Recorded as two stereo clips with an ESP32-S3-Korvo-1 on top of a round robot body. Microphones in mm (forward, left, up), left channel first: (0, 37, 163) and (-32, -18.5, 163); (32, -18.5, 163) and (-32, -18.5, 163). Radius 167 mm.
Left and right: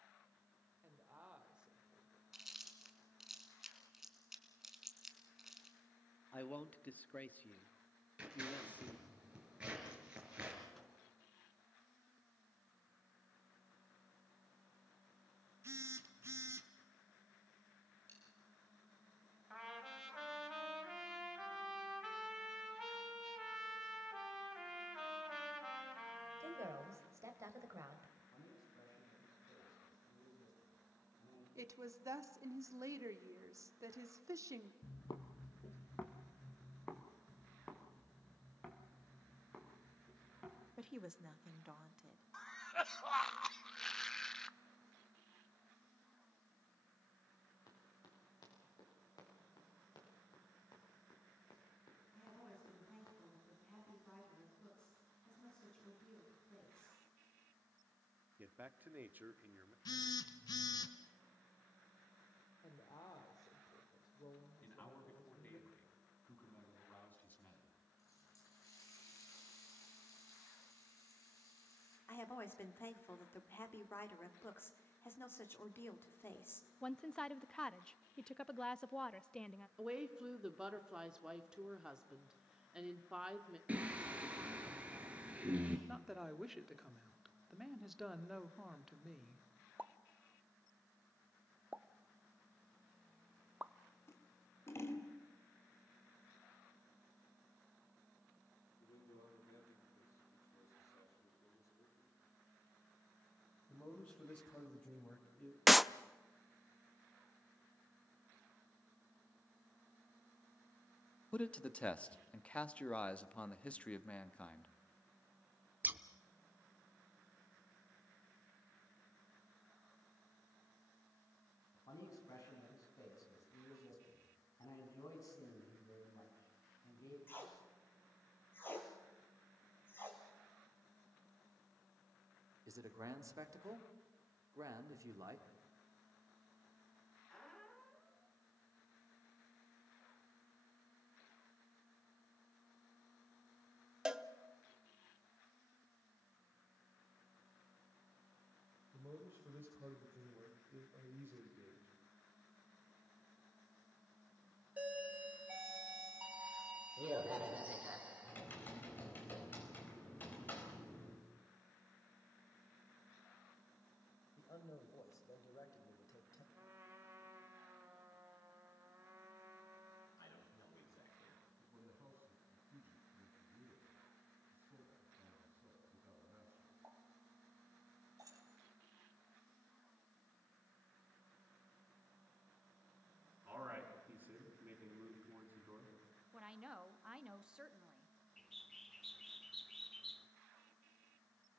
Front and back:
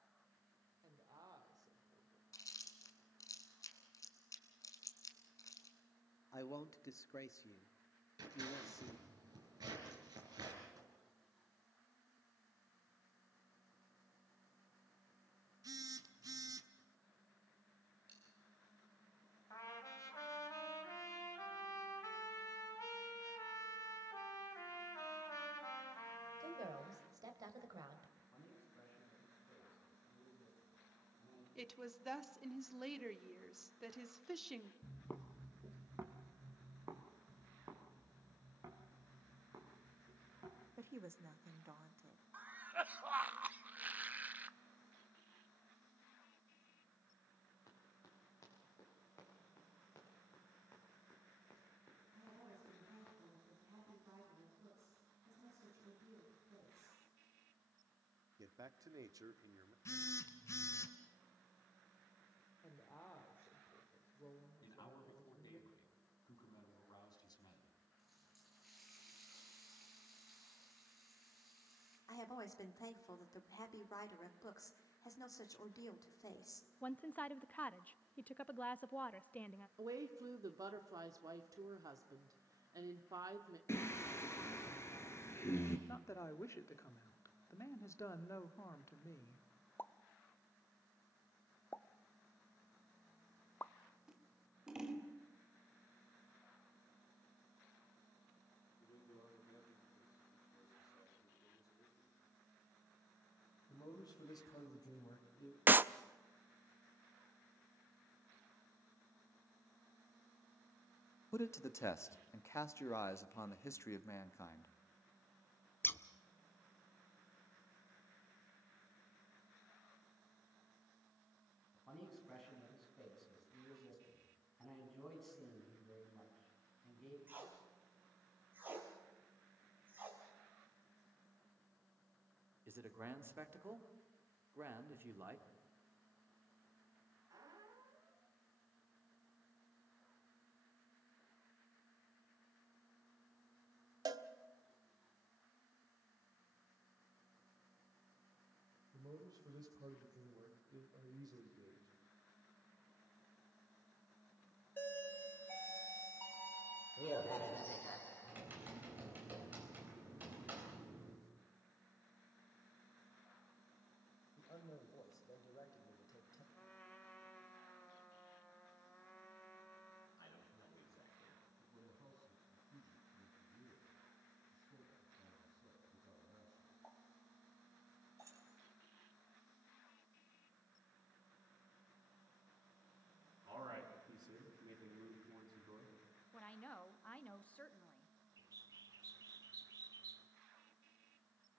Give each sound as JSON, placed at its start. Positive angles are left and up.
{"t": 0.8, "sound": "a woman speaking", "azimuth_deg": -175, "distance_m": 3.0}
{"t": 2.3, "sound": "chewing", "azimuth_deg": -35, "distance_m": 1.0}
{"t": 6.3, "sound": "a man speaking", "azimuth_deg": 0, "distance_m": 0.9}
{"t": 8.2, "sound": "scissors", "azimuth_deg": 165, "distance_m": 5.5}
{"t": 10.8, "sound": "a microwave", "azimuth_deg": 145, "distance_m": 5.5}
{"t": 15.6, "sound": "a phone buzzing", "azimuth_deg": -165, "distance_m": 1.4}
{"t": 18.1, "sound": "a dropped coin", "azimuth_deg": 115, "distance_m": 7.5}
{"t": 19.5, "sound": "a trumpet", "azimuth_deg": -35, "distance_m": 3.5}
{"t": 26.4, "sound": "a woman speaking", "azimuth_deg": -160, "distance_m": 3.0}
{"t": 28.2, "sound": "a man speaking", "azimuth_deg": 55, "distance_m": 7.0}
{"t": 31.6, "sound": "a woman speaking", "azimuth_deg": -95, "distance_m": 1.4}
{"t": 34.8, "sound": "footsteps", "azimuth_deg": 30, "distance_m": 0.8}
{"t": 40.8, "sound": "a woman speaking", "azimuth_deg": 165, "distance_m": 1.2}
{"t": 42.3, "sound": "a cough", "azimuth_deg": 135, "distance_m": 0.8}
{"t": 47.7, "sound": "running footsteps", "azimuth_deg": 40, "distance_m": 6.5}
{"t": 52.1, "sound": "a woman speaking", "azimuth_deg": 135, "distance_m": 7.0}
{"t": 58.4, "sound": "a man speaking", "azimuth_deg": 180, "distance_m": 1.2}
{"t": 59.9, "sound": "a phone buzzing", "azimuth_deg": 50, "distance_m": 0.6}
{"t": 62.6, "sound": "a woman speaking", "azimuth_deg": 60, "distance_m": 2.0}
{"t": 64.6, "sound": "a man speaking", "azimuth_deg": -5, "distance_m": 4.5}
{"t": 68.0, "sound": "a running tap", "azimuth_deg": 90, "distance_m": 7.5}
{"t": 72.1, "sound": "a woman speaking", "azimuth_deg": 10, "distance_m": 2.0}
{"t": 76.8, "sound": "a woman speaking", "azimuth_deg": 0, "distance_m": 0.6}
{"t": 79.8, "sound": "a woman speaking", "azimuth_deg": 160, "distance_m": 1.3}
{"t": 83.7, "sound": "singing", "azimuth_deg": -50, "distance_m": 1.7}
{"t": 85.9, "sound": "a woman speaking", "azimuth_deg": -40, "distance_m": 1.4}
{"t": 89.8, "sound": "a pop", "azimuth_deg": -60, "distance_m": 0.7}
{"t": 94.1, "sound": "scissors", "azimuth_deg": 100, "distance_m": 2.5}
{"t": 98.8, "sound": "a man speaking", "azimuth_deg": 30, "distance_m": 9.5}
{"t": 103.7, "sound": "a man speaking", "azimuth_deg": -5, "distance_m": 3.0}
{"t": 105.7, "sound": "a clap", "azimuth_deg": 150, "distance_m": 0.7}
{"t": 111.3, "sound": "a man speaking", "azimuth_deg": -5, "distance_m": 1.1}
{"t": 115.8, "sound": "scissors", "azimuth_deg": -60, "distance_m": 0.6}
{"t": 121.7, "sound": "a man speaking", "azimuth_deg": 85, "distance_m": 6.0}
{"t": 127.3, "sound": "tape being pulled", "azimuth_deg": 115, "distance_m": 3.0}
{"t": 132.7, "sound": "a man speaking", "azimuth_deg": -130, "distance_m": 2.5}
{"t": 137.3, "sound": "a squeak", "azimuth_deg": 140, "distance_m": 1.0}
{"t": 144.1, "sound": "a cowbell", "azimuth_deg": 160, "distance_m": 0.9}
{"t": 148.9, "sound": "a man speaking", "azimuth_deg": -175, "distance_m": 3.0}
{"t": 154.8, "sound": "a doorbell", "azimuth_deg": -60, "distance_m": 3.5}
{"t": 158.2, "sound": "typing on a keyboard", "azimuth_deg": 115, "distance_m": 4.5}
{"t": 164.4, "sound": "a man speaking", "azimuth_deg": 25, "distance_m": 3.5}
{"t": 166.5, "sound": "a trumpet", "azimuth_deg": -70, "distance_m": 2.5}
{"t": 170.2, "sound": "a man speaking", "azimuth_deg": 35, "distance_m": 7.5}
{"t": 171.6, "sound": "a man speaking", "azimuth_deg": 180, "distance_m": 7.0}
{"t": 176.8, "sound": "a pop", "azimuth_deg": -75, "distance_m": 3.5}
{"t": 178.2, "sound": "keys jangling", "azimuth_deg": -145, "distance_m": 3.5}
{"t": 183.4, "sound": "a man speaking", "azimuth_deg": 175, "distance_m": 6.5}
{"t": 186.3, "sound": "a woman speaking", "azimuth_deg": -55, "distance_m": 1.5}
{"t": 188.4, "sound": "a bird", "azimuth_deg": 145, "distance_m": 0.6}